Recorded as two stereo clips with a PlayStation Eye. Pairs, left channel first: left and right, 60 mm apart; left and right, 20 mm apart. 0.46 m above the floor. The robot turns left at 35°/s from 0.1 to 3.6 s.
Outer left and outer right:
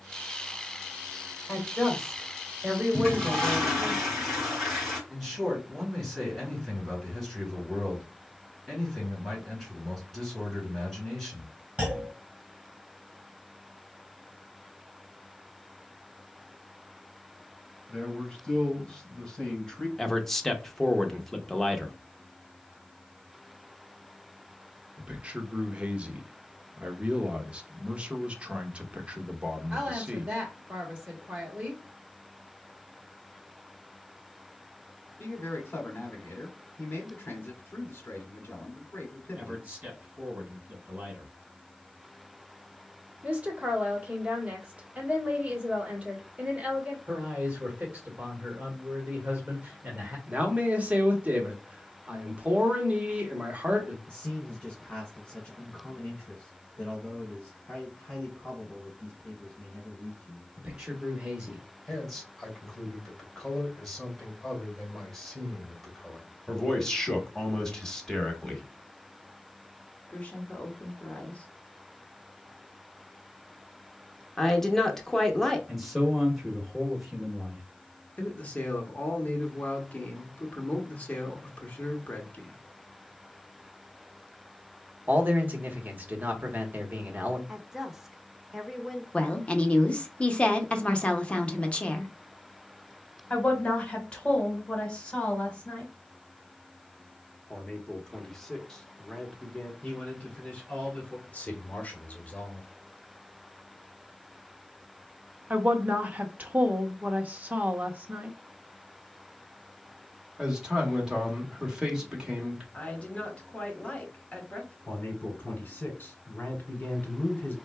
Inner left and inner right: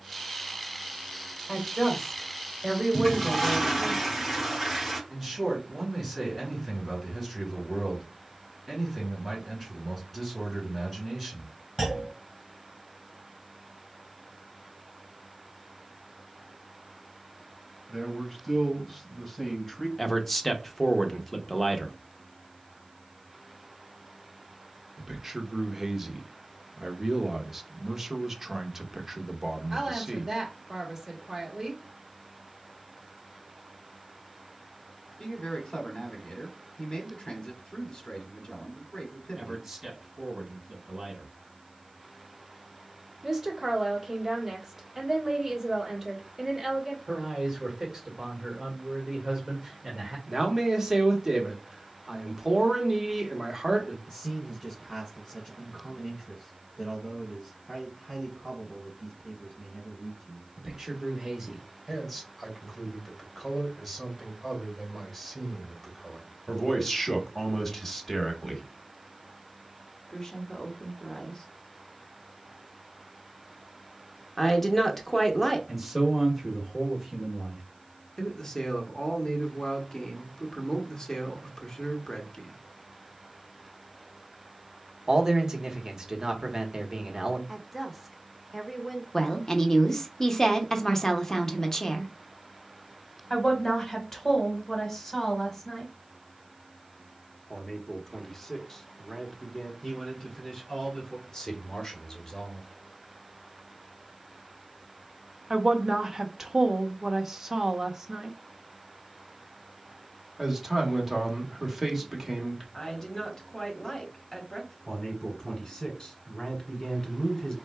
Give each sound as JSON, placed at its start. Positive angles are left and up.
{"t": 1.5, "sound": "a woman speaking", "azimuth_deg": 40, "distance_m": 1.9}
{"t": 2.9, "sound": "a toilet flushing", "side_deg": 25, "distance_m": 4.0}
{"t": 5.1, "sound": "a man speaking", "side_deg": 0, "distance_m": 3.5}
{"t": 11.8, "sound": "a clunk", "side_deg": -20, "distance_m": 3.5}
{"t": 17.9, "sound": "a man speaking", "side_deg": 10, "distance_m": 2.5}
{"t": 20.0, "sound": "a man speaking", "side_deg": 5, "distance_m": 0.7}
{"t": 25.0, "sound": "a man speaking", "side_deg": -20, "distance_m": 0.8}
{"t": 29.7, "sound": "a woman speaking", "side_deg": -15, "distance_m": 1.1}
{"t": 35.2, "sound": "a man speaking", "side_deg": 40, "distance_m": 1.3}
{"t": 39.4, "sound": "a man speaking", "side_deg": -25, "distance_m": 3.0}
{"t": 43.2, "sound": "a woman speaking", "side_deg": -25, "distance_m": 1.4}
{"t": 47.1, "sound": "a man speaking", "side_deg": -25, "distance_m": 1.6}
{"t": 50.3, "sound": "a man speaking", "side_deg": -25, "distance_m": 1.1}
{"t": 54.1, "sound": "a man speaking", "side_deg": 15, "distance_m": 1.9}
{"t": 60.6, "sound": "a man speaking", "side_deg": -15, "distance_m": 1.1}
{"t": 61.9, "sound": "a man speaking", "side_deg": 5, "distance_m": 1.9}
{"t": 66.5, "sound": "a man speaking", "side_deg": 10, "distance_m": 1.1}
{"t": 70.1, "sound": "a woman speaking", "side_deg": 25, "distance_m": 1.2}
{"t": 74.4, "sound": "a woman speaking", "side_deg": 10, "distance_m": 0.8}
{"t": 75.7, "sound": "a man speaking", "side_deg": 0, "distance_m": 1.0}
{"t": 78.2, "sound": "a man speaking", "side_deg": 30, "distance_m": 0.9}
{"t": 85.1, "sound": "a man speaking", "side_deg": -30, "distance_m": 1.0}
{"t": 87.5, "sound": "a woman speaking", "side_deg": -5, "distance_m": 0.9}
{"t": 89.1, "sound": "a woman speaking", "side_deg": 20, "distance_m": 0.8}
{"t": 93.3, "sound": "a woman speaking", "side_deg": 20, "distance_m": 1.5}
{"t": 97.5, "sound": "a man speaking", "side_deg": 10, "distance_m": 1.0}
{"t": 99.8, "sound": "a man speaking", "side_deg": 15, "distance_m": 1.9}
{"t": 101.3, "sound": "a man speaking", "side_deg": 30, "distance_m": 1.2}
{"t": 105.5, "sound": "a woman speaking", "side_deg": -25, "distance_m": 0.7}
{"t": 110.4, "sound": "a man speaking", "side_deg": -10, "distance_m": 1.6}
{"t": 112.7, "sound": "a woman speaking", "side_deg": 25, "distance_m": 1.5}
{"t": 114.9, "sound": "a man speaking", "side_deg": 35, "distance_m": 1.5}